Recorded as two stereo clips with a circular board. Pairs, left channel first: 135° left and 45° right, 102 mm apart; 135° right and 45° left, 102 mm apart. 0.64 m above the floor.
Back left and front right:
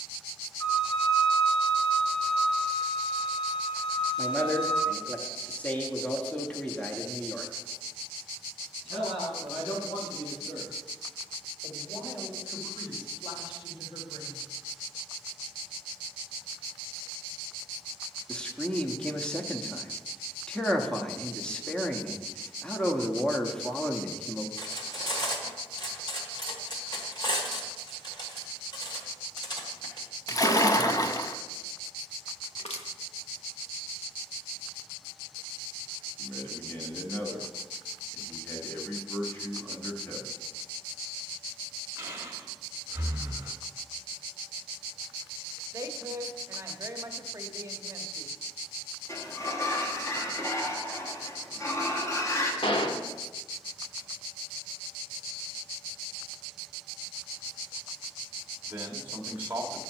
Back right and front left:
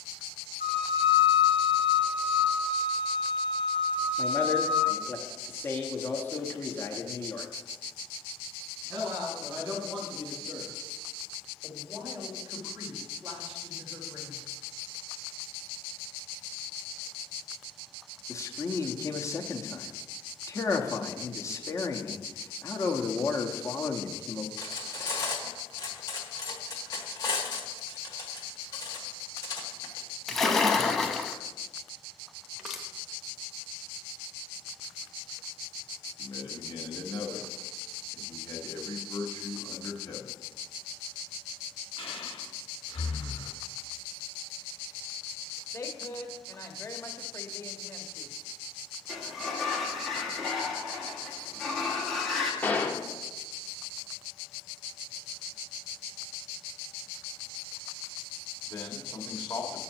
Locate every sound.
0.6 s a flute: 65° left, 2.5 m
4.2 s a man speaking: 170° right, 0.8 m
8.8 s a man speaking: 150° left, 4.5 m
11.6 s a woman speaking: 120° left, 2.5 m
18.3 s a man speaking: 150° right, 0.8 m
24.6 s cutlery clinking: 175° left, 1.4 m
30.3 s a splash: 140° left, 0.6 m
32.6 s crushing: 135° left, 0.9 m
36.2 s a man speaking: 160° right, 1.4 m
42.0 s breathing: 110° right, 1.2 m
45.7 s a woman speaking: 85° right, 0.9 m
49.1 s a sliding door: 140° left, 1.2 m
52.6 s a gunshot: 155° left, 0.8 m
58.6 s a man speaking: 110° right, 1.4 m